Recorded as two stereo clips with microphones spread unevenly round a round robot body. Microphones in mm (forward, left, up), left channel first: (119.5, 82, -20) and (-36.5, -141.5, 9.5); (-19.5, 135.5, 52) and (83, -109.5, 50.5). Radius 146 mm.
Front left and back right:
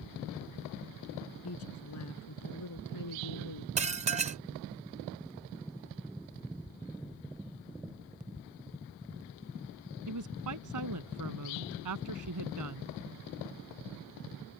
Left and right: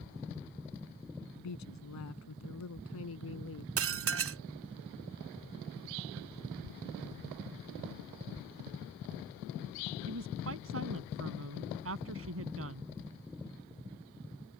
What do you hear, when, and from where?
1.4 s a woman speaking: 100° left; by 3.7 s 75° left
3.8 s dishes clattering: 60° right
10.1 s a woman speaking: 110° right